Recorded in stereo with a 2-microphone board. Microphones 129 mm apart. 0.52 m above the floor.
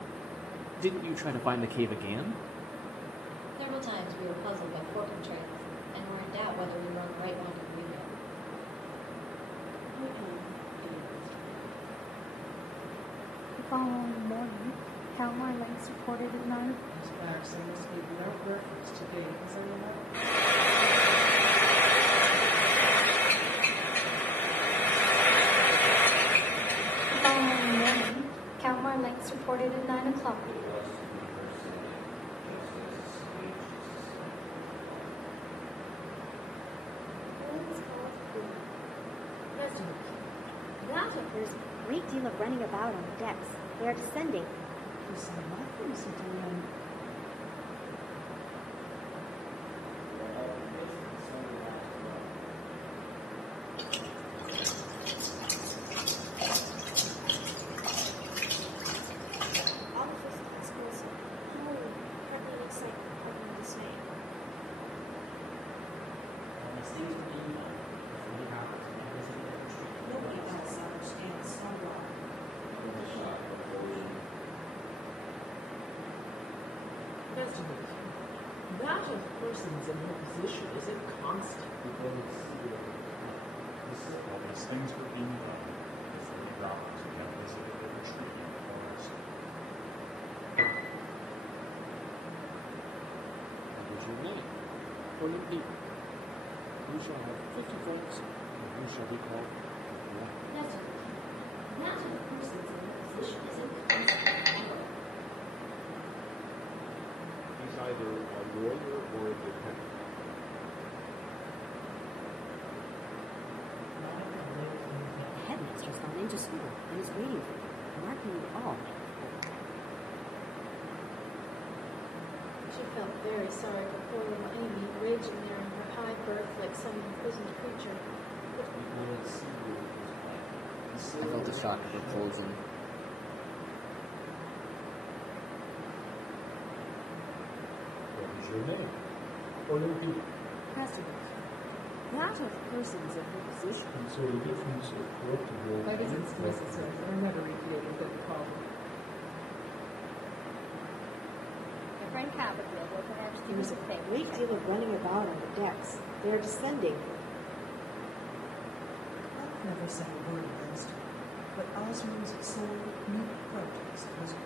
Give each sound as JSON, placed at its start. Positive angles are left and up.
{"t": 0.8, "sound": "a man speaking", "side_deg": -15, "distance_m": 0.8}
{"t": 3.6, "sound": "a woman speaking", "side_deg": -50, "distance_m": 2.5}
{"t": 9.9, "sound": "a woman speaking", "side_deg": -40, "distance_m": 1.6}
{"t": 13.6, "sound": "a woman speaking", "side_deg": 25, "distance_m": 1.4}
{"t": 16.9, "sound": "a woman speaking", "side_deg": -40, "distance_m": 2.5}
{"t": 20.1, "sound": "frying", "side_deg": 15, "distance_m": 1.2}
{"t": 27.1, "sound": "a woman speaking", "side_deg": 0, "distance_m": 2.5}
{"t": 30.4, "sound": "a man speaking", "side_deg": -35, "distance_m": 7.5}
{"t": 37.3, "sound": "a woman speaking", "side_deg": -45, "distance_m": 1.9}
{"t": 39.5, "sound": "a woman speaking", "side_deg": 15, "distance_m": 2.5}
{"t": 41.3, "sound": "a woman speaking", "side_deg": -10, "distance_m": 0.9}
{"t": 45.1, "sound": "a woman speaking", "side_deg": -35, "distance_m": 1.8}
{"t": 50.1, "sound": "a man speaking", "side_deg": -40, "distance_m": 9.0}
{"t": 53.8, "sound": "a splash", "side_deg": 15, "distance_m": 1.7}
{"t": 59.9, "sound": "a woman speaking", "side_deg": -60, "distance_m": 1.5}
{"t": 66.6, "sound": "a man speaking", "side_deg": -25, "distance_m": 5.0}
{"t": 70.0, "sound": "a woman speaking", "side_deg": -65, "distance_m": 9.5}
{"t": 72.7, "sound": "a man speaking", "side_deg": -65, "distance_m": 7.0}
{"t": 77.3, "sound": "a woman speaking", "side_deg": 10, "distance_m": 1.9}
{"t": 81.8, "sound": "a man speaking", "side_deg": -40, "distance_m": 3.5}
{"t": 84.3, "sound": "a man speaking", "side_deg": -30, "distance_m": 2.5}
{"t": 90.6, "sound": "a piano", "side_deg": -75, "distance_m": 1.7}
{"t": 93.7, "sound": "a man speaking", "side_deg": -40, "distance_m": 0.9}
{"t": 100.5, "sound": "a woman speaking", "side_deg": -55, "distance_m": 9.0}
{"t": 103.9, "sound": "tapping", "side_deg": -25, "distance_m": 1.8}
{"t": 107.6, "sound": "a man speaking", "side_deg": -10, "distance_m": 1.0}
{"t": 114.0, "sound": "a man speaking", "side_deg": -60, "distance_m": 8.5}
{"t": 115.3, "sound": "a woman speaking", "side_deg": -10, "distance_m": 0.9}
{"t": 119.4, "sound": "a finger snap", "side_deg": -30, "distance_m": 0.6}
{"t": 122.7, "sound": "a woman speaking", "side_deg": 20, "distance_m": 1.8}
{"t": 128.8, "sound": "a man speaking", "side_deg": -75, "distance_m": 4.5}
{"t": 131.2, "sound": "a man speaking", "side_deg": -25, "distance_m": 0.8}
{"t": 138.2, "sound": "a man speaking", "side_deg": 20, "distance_m": 1.9}
{"t": 140.7, "sound": "a woman speaking", "side_deg": 20, "distance_m": 0.9}
{"t": 143.9, "sound": "a man speaking", "side_deg": 60, "distance_m": 1.8}
{"t": 145.8, "sound": "a woman speaking", "side_deg": -25, "distance_m": 1.9}
{"t": 152.0, "sound": "a woman speaking", "side_deg": -15, "distance_m": 0.8}
{"t": 153.5, "sound": "a woman speaking", "side_deg": -50, "distance_m": 1.3}
{"t": 159.3, "sound": "a woman speaking", "side_deg": 20, "distance_m": 2.5}